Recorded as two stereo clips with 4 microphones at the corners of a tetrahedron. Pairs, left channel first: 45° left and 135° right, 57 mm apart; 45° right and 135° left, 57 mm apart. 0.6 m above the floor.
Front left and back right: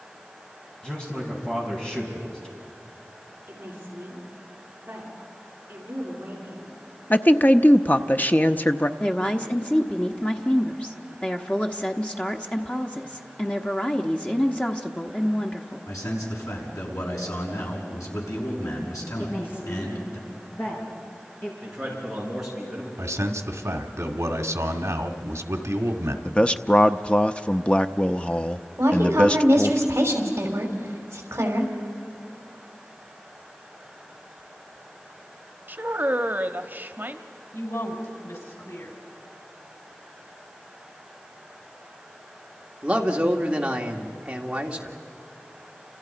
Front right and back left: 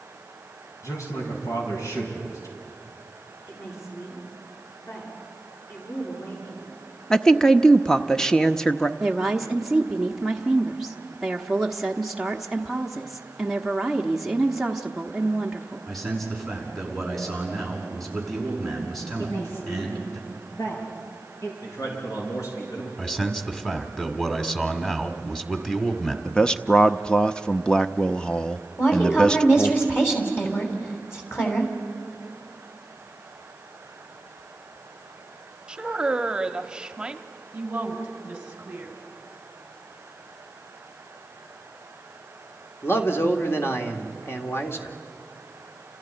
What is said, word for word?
Just like a father shouldn't. It may sleep, but it will awaken. I think I do, Papa, she answered brightly. They rise and sink beneath my fingers. They are full of sudden starts and pauses, and their variety is inexhaustible and wonderful. I sense the fact that what I saw now was what the old man was telling me. And but if they tried to put on more speed, I sense the fact that what I saw now was what the old man. The best broadcloth from Blackwell Hall. Why do you call her Mistress Patience, Edward? Said Clara. Sure, the schmite. You won't, Missus Clear. Love is older than I am, and wiser.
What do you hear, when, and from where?
0.8 s a man speaking: 30° right, 5.5 m
3.5 s a woman speaking: 80° right, 7.5 m
7.1 s a woman speaking: 25° left, 0.7 m
9.0 s a woman speaking: 55° left, 1.2 m
15.9 s a man speaking: 40° left, 6 m
19.2 s a woman speaking: 5° right, 8 m
21.6 s a man speaking: 50° right, 8.5 m
23.0 s a man speaking: 120° right, 1.8 m
26.2 s a man speaking: 5° left, 0.6 m
28.8 s a woman speaking: 90° right, 3.5 m
35.7 s a woman speaking: 160° right, 1.0 m
37.5 s a woman speaking: 65° left, 5 m
42.8 s a man speaking: 65° right, 1.9 m